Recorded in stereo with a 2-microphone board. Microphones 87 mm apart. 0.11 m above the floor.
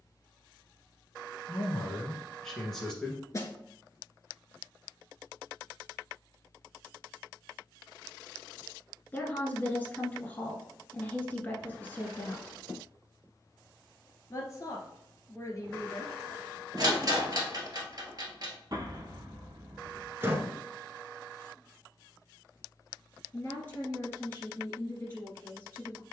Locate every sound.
1.5 s a man speaking: 5° left (ahead or behind), 1.6 m
3.3 s a snare drum: 40° left (ahead or behind), 0.7 m
9.1 s a woman speaking: 20° left (ahead or behind), 1.1 m
14.3 s a woman speaking: 35° left (ahead or behind), 1.6 m
16.8 s a rattle: 50° right (ahead or behind), 1.1 m
18.7 s an explosion: 50° right (ahead or behind), 1.0 m
20.2 s a door slam: 25° right (ahead or behind), 0.9 m
23.3 s a woman speaking: 25° left (ahead or behind), 1.8 m